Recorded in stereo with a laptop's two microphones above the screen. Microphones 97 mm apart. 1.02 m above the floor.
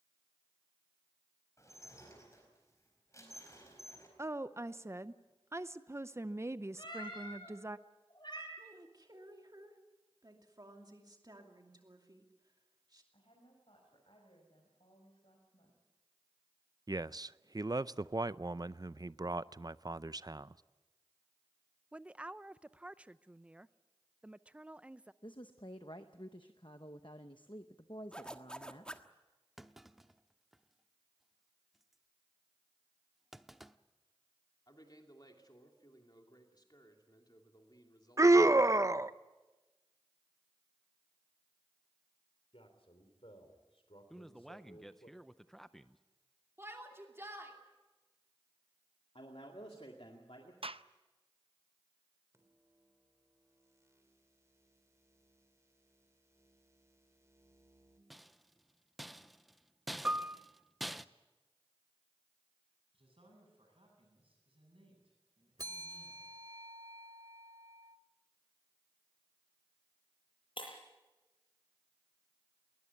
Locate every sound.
1.6 s dishes clattering: 30° left (ahead or behind), 4.5 m
4.2 s a woman speaking: 30° right (ahead or behind), 0.6 m
6.8 s a cat meowing: 55° left (ahead or behind), 3 m
8.6 s a woman speaking: 45° right (ahead or behind), 2.5 m
13.1 s a woman speaking: 75° left (ahead or behind), 5 m
16.9 s a man speaking: 40° right (ahead or behind), 0.5 m
21.9 s a woman speaking: 10° right (ahead or behind), 0.6 m
25.2 s a woman speaking: 60° left (ahead or behind), 0.8 m
28.1 s a zipper: 10° left (ahead or behind), 1.4 m
29.6 s a clunk: 5° right (ahead or behind), 0.8 m
34.7 s a man speaking: 45° left (ahead or behind), 2.5 m
38.2 s a scream: 30° right (ahead or behind), 0.7 m
42.5 s a man speaking: 80° left, 3.5 m
44.1 s a man speaking: 5° left (ahead or behind), 0.6 m
46.6 s a shout: 25° right (ahead or behind), 2.5 m
49.1 s a man speaking: 80° left, 2.5 m
50.6 s a gunshot: 75° right (ahead or behind), 0.5 m
52.3 s a microwave: 30° right (ahead or behind), 4 m
58.1 s a rattle: centre (ahead or behind), 0.7 m
60.0 s a piano: 20° right (ahead or behind), 0.6 m
62.9 s a man speaking: 75° right (ahead or behind), 8.5 m
65.6 s a bell: 40° right (ahead or behind), 0.9 m
70.6 s breaking glass: 60° left (ahead or behind), 7 m